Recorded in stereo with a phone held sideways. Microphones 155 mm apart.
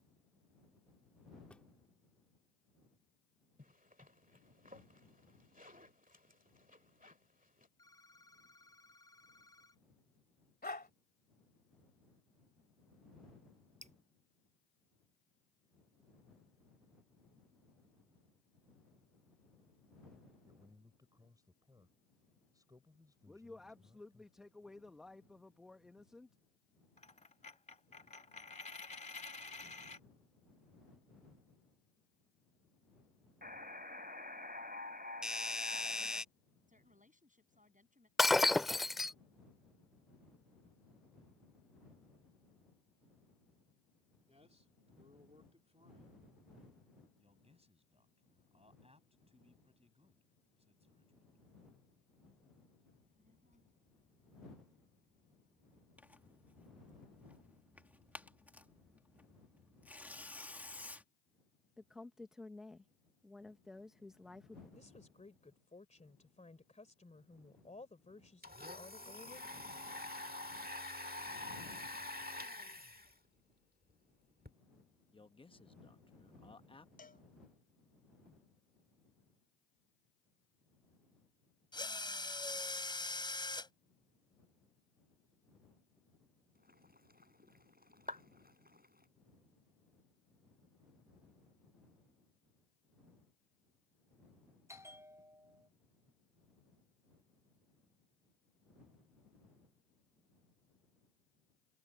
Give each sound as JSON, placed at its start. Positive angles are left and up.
{"t": 1.5, "sound": "a drawer", "side_deg": 5}
{"t": 3.6, "sound": "a zipper", "side_deg": -65}
{"t": 7.8, "sound": "a phone ringing", "side_deg": 25}
{"t": 10.6, "sound": "a dog barking", "side_deg": 80}
{"t": 13.8, "sound": "dripping", "side_deg": -50}
{"t": 20.4, "sound": "a man speaking", "side_deg": -25}
{"t": 23.3, "sound": "a man speaking", "side_deg": -5}
{"t": 27.0, "sound": "a dropped coin", "side_deg": 50}
{"t": 33.4, "sound": "a buzzer", "side_deg": -85}
{"t": 35.2, "sound": "a doorbell", "side_deg": -5}
{"t": 36.7, "sound": "a woman speaking", "side_deg": -55}
{"t": 38.2, "sound": "breaking glass", "side_deg": 0}
{"t": 44.3, "sound": "a man speaking", "side_deg": -45}
{"t": 47.2, "sound": "a man speaking", "side_deg": -40}
{"t": 52.9, "sound": "a child speaking", "side_deg": -55}
{"t": 56.0, "sound": "tearing paper", "side_deg": -10}
{"t": 61.8, "sound": "a woman speaking", "side_deg": -5}
{"t": 64.8, "sound": "a woman speaking", "side_deg": 50}
{"t": 68.4, "sound": "a blender", "side_deg": -80}
{"t": 75.1, "sound": "a man speaking", "side_deg": 35}
{"t": 77.0, "sound": "a cowbell", "side_deg": 70}
{"t": 81.7, "sound": "a drill", "side_deg": 30}
{"t": 86.5, "sound": "boiling", "side_deg": -90}
{"t": 88.1, "sound": "a clap", "side_deg": -60}
{"t": 94.7, "sound": "a bell", "side_deg": -20}